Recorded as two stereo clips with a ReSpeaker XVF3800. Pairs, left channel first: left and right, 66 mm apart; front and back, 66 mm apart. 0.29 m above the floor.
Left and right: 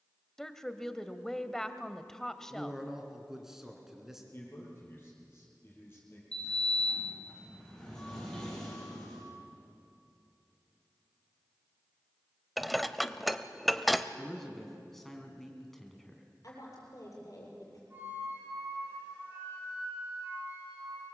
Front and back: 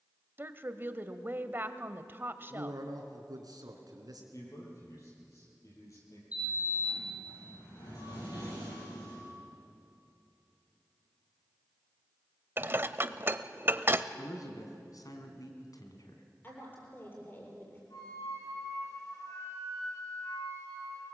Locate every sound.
0.4 s a woman speaking: 165° left, 1.1 m
2.5 s a man speaking: 175° right, 3.5 m
4.3 s a man speaking: 35° left, 7 m
6.3 s a sliding door: 10° left, 9.5 m
12.6 s dishes clattering: straight behind, 0.6 m
14.2 s a man speaking: 5° left, 3 m
16.4 s a woman speaking: 60° left, 7.5 m
17.9 s a flute: 30° right, 8 m